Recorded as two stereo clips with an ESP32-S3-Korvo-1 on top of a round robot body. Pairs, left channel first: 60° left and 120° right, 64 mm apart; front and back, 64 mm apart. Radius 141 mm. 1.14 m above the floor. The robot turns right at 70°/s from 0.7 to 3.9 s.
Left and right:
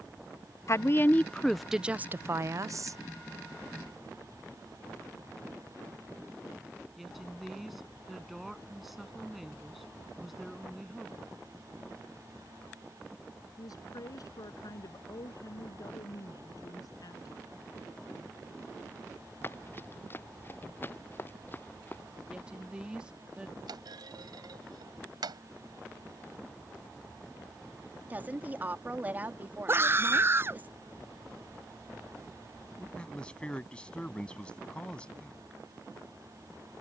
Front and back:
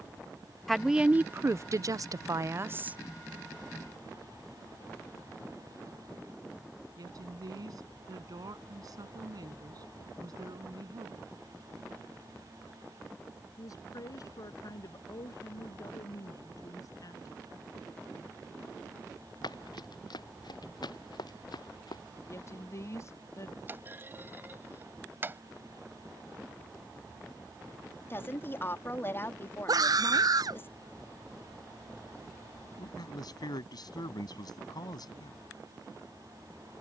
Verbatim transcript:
Had we any proof to justify us? Yet in these, their dark and subtle neighbours, was their only hope. He is praised for a kind of O. Henry double meaning to his antic epithet. Yet in these, their... Doesn't the opera let out before midnight? What atmospheric disturbance was the cause of it?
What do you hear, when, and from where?
0.7 s a woman speaking: 85° left; by 3.0 s 115° right
7.0 s a woman speaking: 150° left
13.6 s a woman speaking: 35° left
19.4 s running footsteps: straight ahead; by 22.0 s 5° right
22.3 s a woman speaking: 45° right
23.7 s a clunk: 120° right
28.1 s a woman speaking: 55° right
29.7 s a scream: 170° right
32.8 s a man speaking: 15° right